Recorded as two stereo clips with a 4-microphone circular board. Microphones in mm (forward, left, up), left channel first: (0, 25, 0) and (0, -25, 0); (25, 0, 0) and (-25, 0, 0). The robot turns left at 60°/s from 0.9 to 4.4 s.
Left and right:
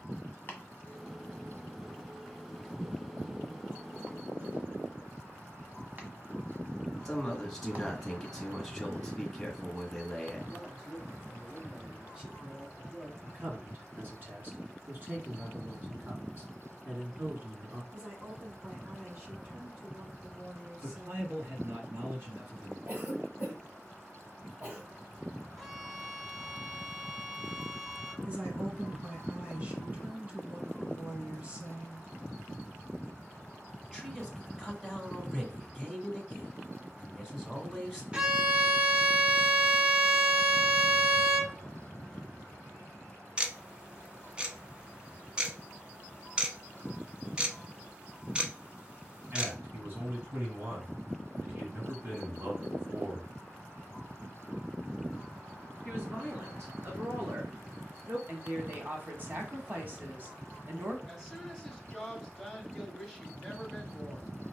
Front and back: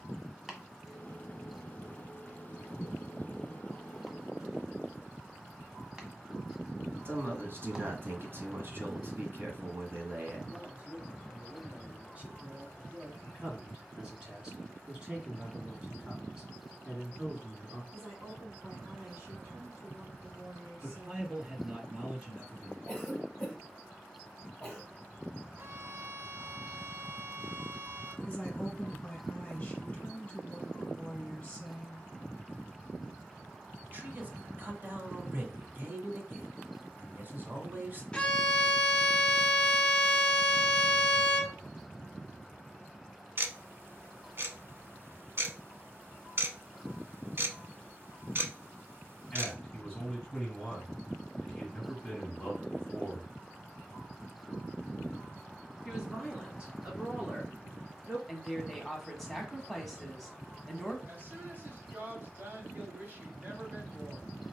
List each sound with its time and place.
0.5 s chopping: 95° left, 1.2 m; by 7.8 s 115° right, 1.2 m
7.0 s a man speaking: 175° right, 1.7 m
10.5 s a man speaking: 150° right, 1.8 m
13.2 s a man speaking: 115° right, 2 m
17.9 s a woman speaking: 145° right, 2 m
20.8 s a man speaking: 115° right, 2 m
22.9 s a cough: 75° right, 2.5 m
25.6 s a violin: 170° right, 0.8 m
28.2 s a woman speaking: 50° right, 1.9 m
33.8 s a man speaking: 165° right, 1.8 m
38.1 s a violin: 55° right, 0.7 m
43.4 s ticking: 155° right, 0.8 m
49.3 s a man speaking: 70° right, 2.5 m
55.9 s a woman speaking: 115° right, 3 m
58.3 s a woman speaking: 85° right, 1.2 m
61.1 s a woman speaking: 165° right, 1.9 m